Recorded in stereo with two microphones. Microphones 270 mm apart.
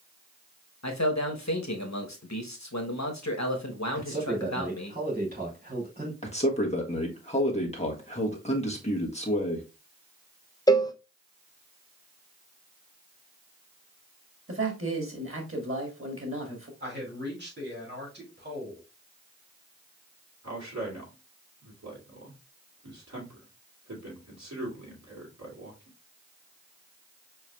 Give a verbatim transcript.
I fell down fainting amongst the beasts when the monster elephant wound his trunk about night, me. Holiday talk held un- At supper that night, holiday talk held undisputed sway. The fact is, in active life, one cannot afford... I had reached the Antarctic pole. How should I know? Replied Noah, whose temper had been considerably impaired by walking.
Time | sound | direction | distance
0.8 | a man speaking | 85° left | 1.1 m
4.0 | a man speaking | 35° right (ahead or behind) | 3 m
6.2 | a man speaking | 25° left (ahead or behind) | 1.5 m
10.7 | a cowbell | 15° left (ahead or behind) | 0.5 m
14.5 | a man speaking | 50° right (ahead or behind) | 1.8 m
16.8 | a man speaking | 40° right (ahead or behind) | 2.5 m
20.4 | a man speaking | 75° right (ahead or behind) | 2.5 m